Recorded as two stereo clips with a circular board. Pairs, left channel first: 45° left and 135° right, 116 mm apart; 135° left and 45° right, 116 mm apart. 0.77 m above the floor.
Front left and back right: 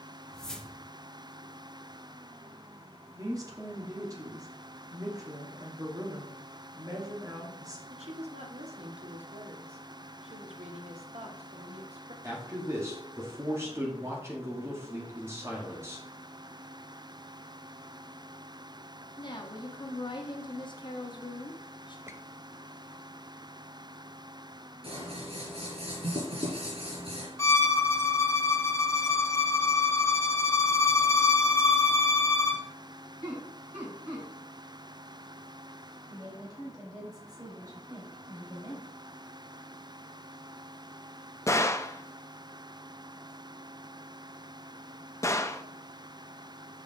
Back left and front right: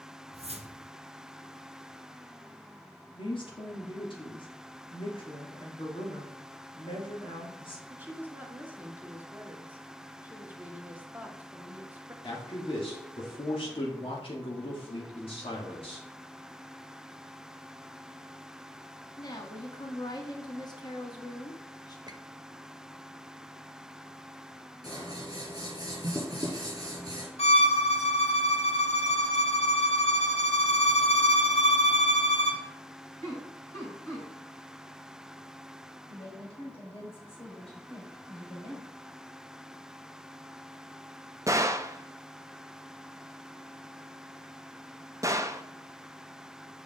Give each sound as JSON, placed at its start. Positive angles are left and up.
{"t": 0.3, "sound": "a whoosh", "azimuth_deg": -40, "distance_m": 0.8}
{"t": 3.1, "sound": "a woman speaking", "azimuth_deg": 170, "distance_m": 1.9}
{"t": 7.9, "sound": "a woman speaking", "azimuth_deg": -120, "distance_m": 1.3}
{"t": 12.2, "sound": "a man speaking", "azimuth_deg": 160, "distance_m": 1.9}
{"t": 19.2, "sound": "a woman speaking", "azimuth_deg": 85, "distance_m": 1.3}
{"t": 22.1, "sound": "a squeak", "azimuth_deg": -80, "distance_m": 0.6}
{"t": 24.8, "sound": "scissors", "azimuth_deg": -105, "distance_m": 3.5}
{"t": 27.4, "sound": "a violin", "azimuth_deg": 110, "distance_m": 1.0}
{"t": 33.2, "sound": "laughter", "azimuth_deg": -160, "distance_m": 4.5}
{"t": 36.1, "sound": "a woman speaking", "azimuth_deg": 170, "distance_m": 3.5}
{"t": 41.5, "sound": "a gunshot", "azimuth_deg": 0, "distance_m": 0.5}